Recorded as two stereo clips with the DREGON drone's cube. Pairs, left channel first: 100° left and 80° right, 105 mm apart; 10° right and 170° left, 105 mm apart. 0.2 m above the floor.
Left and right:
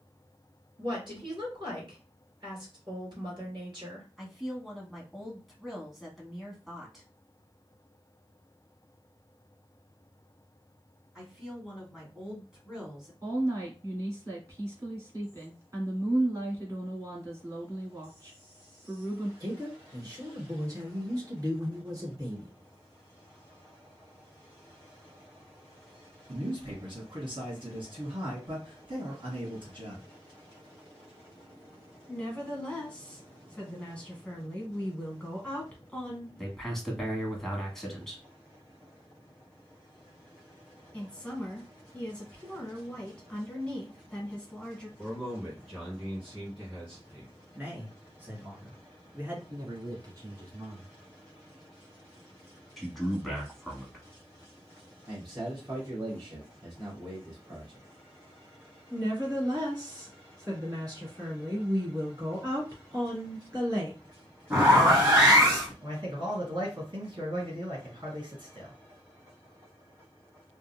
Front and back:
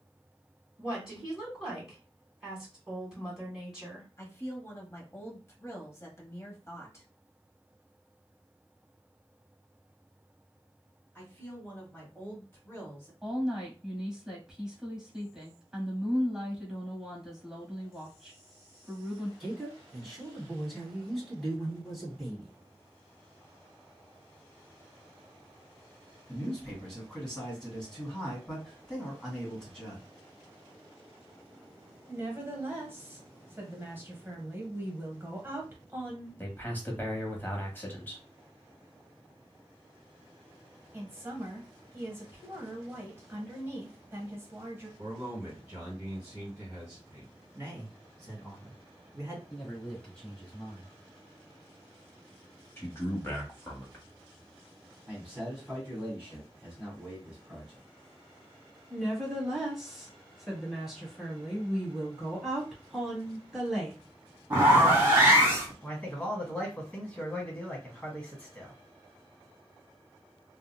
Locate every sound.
0.8 s a woman speaking: 110° right, 2.5 m
4.2 s a woman speaking: 5° left, 1.0 m
11.2 s a woman speaking: 5° right, 1.6 m
13.2 s a woman speaking: 110° right, 1.5 m
19.4 s a man speaking: 105° right, 2 m
26.3 s a man speaking: 95° right, 2 m
32.1 s a woman speaking: 155° left, 1.0 m
36.4 s a man speaking: 20° left, 1.1 m
40.9 s a woman speaking: 160° left, 1.1 m
45.0 s a man speaking: 145° right, 1.9 m
47.5 s a man speaking: 140° right, 2.5 m
49.5 s a man speaking: 90° right, 1.2 m
52.8 s a man speaking: 10° left, 1.0 m
55.1 s a man speaking: 110° right, 2.0 m
58.9 s a woman speaking: 105° right, 1.9 m
64.5 s a zipper: 130° right, 2 m
65.8 s a man speaking: 90° right, 2.0 m